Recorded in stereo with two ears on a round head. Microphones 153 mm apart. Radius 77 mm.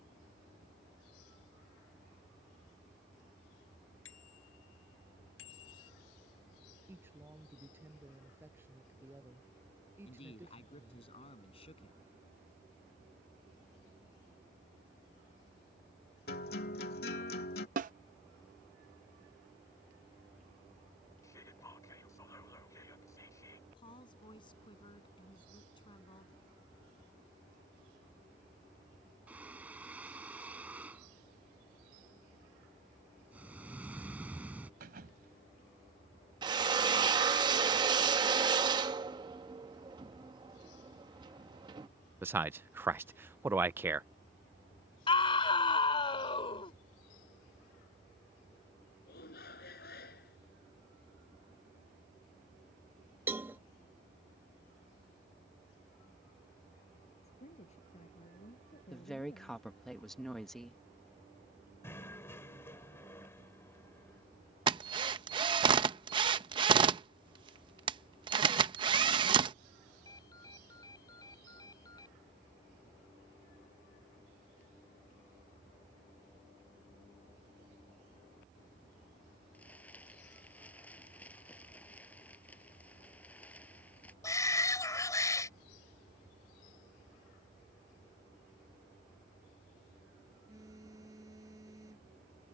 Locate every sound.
4.0 s a bicycle bell: 85° left; by 5.9 s 80° left
6.9 s a woman speaking: 15° right (ahead or behind)
10.1 s a man speaking: 35° left (ahead or behind)
16.3 s a guitar: 55° left (ahead or behind)
17.8 s a snare drum: 50° right (ahead or behind)
21.2 s whispering: 20° left (ahead or behind)
23.7 s a woman speaking: 25° left (ahead or behind)
29.3 s breathing: 10° right (ahead or behind)
34.8 s a thud: 55° right (ahead or behind)
36.4 s a drill: 25° right (ahead or behind)
42.2 s a man speaking: 15° right (ahead or behind)
45.1 s a scream: 30° left (ahead or behind)
49.1 s a shout: 55° left (ahead or behind)
53.3 s a cowbell: 15° right (ahead or behind)
57.2 s a woman speaking: 40° left (ahead or behind)
58.9 s a woman speaking: centre (ahead or behind)
61.8 s knocking: 15° left (ahead or behind)
64.7 s a drill: 25° right (ahead or behind)
70.0 s a ringtone: 20° left (ahead or behind)
79.5 s crumpling: 10° left (ahead or behind)
84.2 s a shout: 20° left (ahead or behind)
90.5 s a phone buzzing: 20° right (ahead or behind)